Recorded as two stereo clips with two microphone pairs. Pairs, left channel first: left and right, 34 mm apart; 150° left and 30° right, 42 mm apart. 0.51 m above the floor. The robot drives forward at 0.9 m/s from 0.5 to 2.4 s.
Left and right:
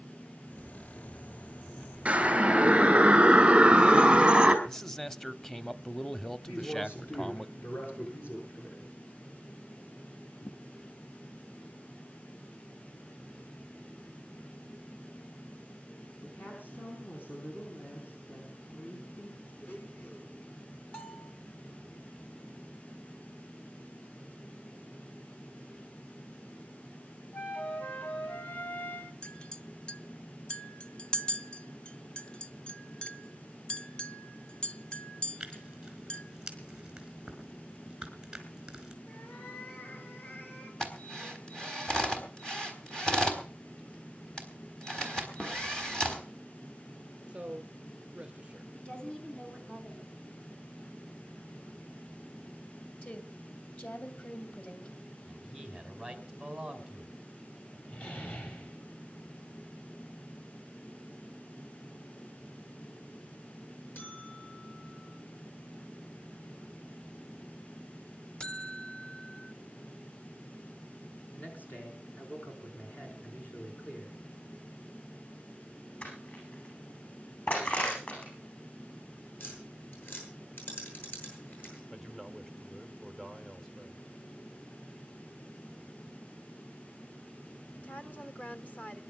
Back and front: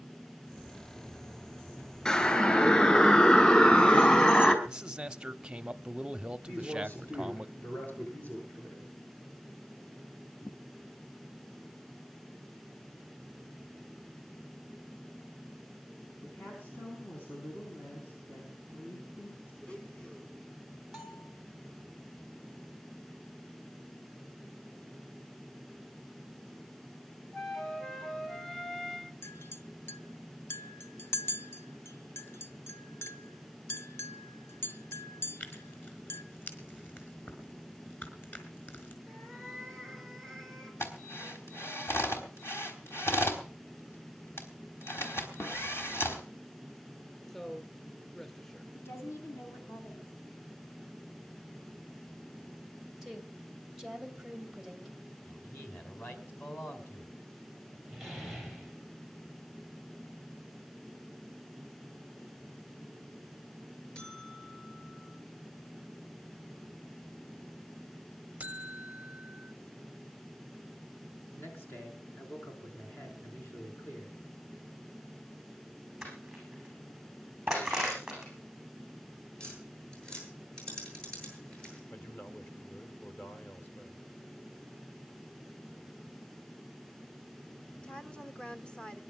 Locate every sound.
2.0 s a siren: 140° right, 4 m; by 4.5 s 160° right, 3 m
4.7 s a man speaking: 25° left, 0.7 m
6.5 s a man speaking: 100° left, 8.5 m
10.4 s a thud: 95° left, 0.9 m
16.2 s a woman speaking: 110° left, 5 m
19.6 s a blender: 90° left, 3 m
20.9 s a bell: 65° left, 3.5 m
27.3 s a flute: 75° left, 1.3 m
29.2 s a clink: 150° left, 1.2 m
35.4 s tearing paper: 165° right, 4 m
39.1 s a cat meowing: 70° left, 3.5 m
40.8 s a drill: 155° left, 4 m
45.4 s a snare drum: 155° left, 4.5 m
47.3 s a man speaking: 135° right, 1.6 m
48.8 s a woman speaking: 155° left, 3.5 m
53.0 s a woman speaking: 55° left, 2.5 m
55.2 s a man speaking: straight behind, 4.5 m
57.9 s a door slam: 65° left, 7.5 m
64.0 s a buzzer: 80° left, 7 m
68.4 s a buzzer: 25° left, 0.6 m
71.3 s a man speaking: 120° left, 6 m
76.0 s crushing: 55° left, 9 m
79.4 s tapping: 80° left, 9.5 m
81.9 s a man speaking: 165° left, 2 m
87.8 s a woman speaking: 90° left, 1.0 m